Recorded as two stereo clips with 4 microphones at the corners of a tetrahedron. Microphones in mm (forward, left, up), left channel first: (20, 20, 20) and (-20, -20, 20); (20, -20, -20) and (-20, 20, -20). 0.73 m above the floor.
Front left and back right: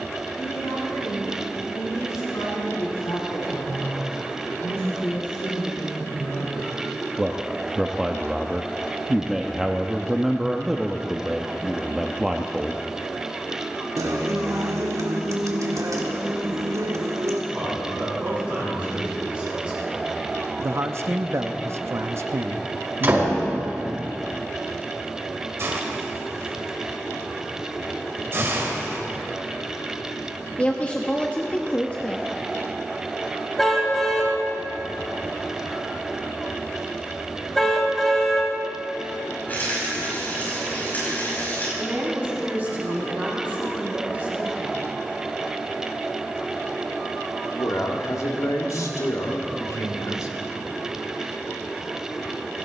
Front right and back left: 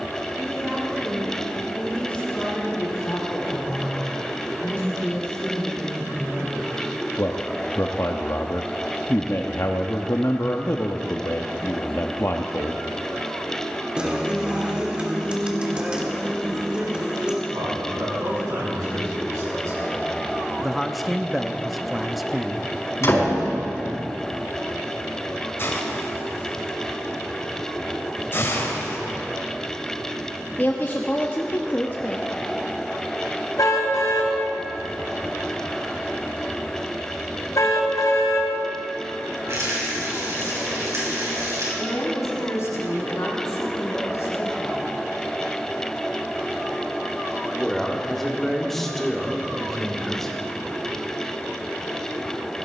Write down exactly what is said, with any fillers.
Exactly. And we started with example online, mistakes soon became normal. "Well," replied the robber, "you may, however, remember a little of the way you were led blindfold." The Hogskin Bell was Frank's pen. The official bulletin concludes with a man was forced to leave not exactly where to stay. Well, if it rains still, he can ask.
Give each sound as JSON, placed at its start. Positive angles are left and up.
{"t": 0.4, "sound": "a woman speaking", "azimuth_deg": 50, "distance_m": 6.0}
{"t": 2.8, "sound": "a woman speaking", "azimuth_deg": 15, "distance_m": 2.0}
{"t": 7.2, "sound": "a man speaking", "azimuth_deg": -55, "distance_m": 0.6}
{"t": 14.0, "sound": "a guitar", "azimuth_deg": -150, "distance_m": 1.7}
{"t": 17.5, "sound": "a man speaking", "azimuth_deg": 155, "distance_m": 7.0}
{"t": 20.6, "sound": "a man speaking", "azimuth_deg": -135, "distance_m": 0.6}
{"t": 23.0, "sound": "a door slam", "azimuth_deg": -80, "distance_m": 5.0}
{"t": 25.6, "sound": "a hiss", "azimuth_deg": -90, "distance_m": 1.9}
{"t": 30.6, "sound": "a woman speaking", "azimuth_deg": -10, "distance_m": 1.0}
{"t": 33.6, "sound": "a car horn", "azimuth_deg": -40, "distance_m": 2.5}
{"t": 39.5, "sound": "a rattle", "azimuth_deg": 105, "distance_m": 5.0}
{"t": 41.8, "sound": "a woman speaking", "azimuth_deg": -80, "distance_m": 4.5}
{"t": 47.5, "sound": "a man speaking", "azimuth_deg": 40, "distance_m": 1.9}